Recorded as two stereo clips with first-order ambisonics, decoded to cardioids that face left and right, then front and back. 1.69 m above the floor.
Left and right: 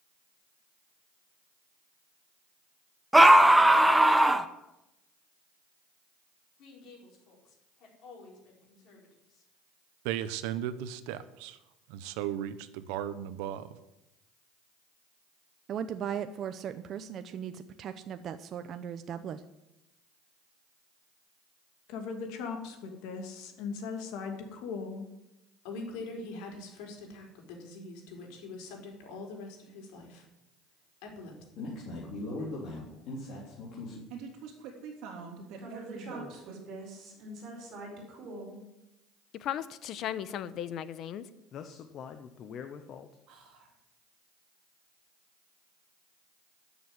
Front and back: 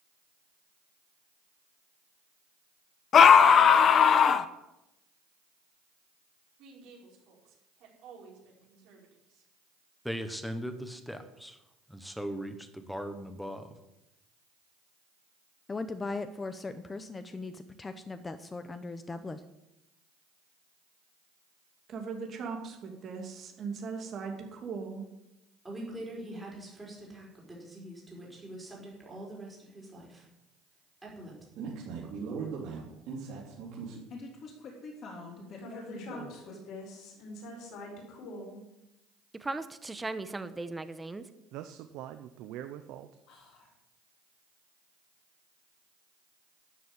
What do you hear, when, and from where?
3.1 s a scream: 5° right, 0.6 m
6.6 s a woman speaking: 140° left, 5.5 m
10.1 s a man speaking: 85° right, 1.0 m
15.7 s a woman speaking: 65° right, 0.5 m
21.9 s a woman speaking: 120° left, 2.5 m
25.6 s a woman speaking: 95° left, 4.5 m
31.6 s a man speaking: 135° left, 3.5 m
34.1 s a woman speaking: 50° right, 3 m
35.6 s a woman speaking: 40° right, 4.5 m
39.3 s a woman speaking: 100° left, 0.7 m
41.5 s a man speaking: 145° left, 0.8 m
43.3 s whispering: 35° right, 3.5 m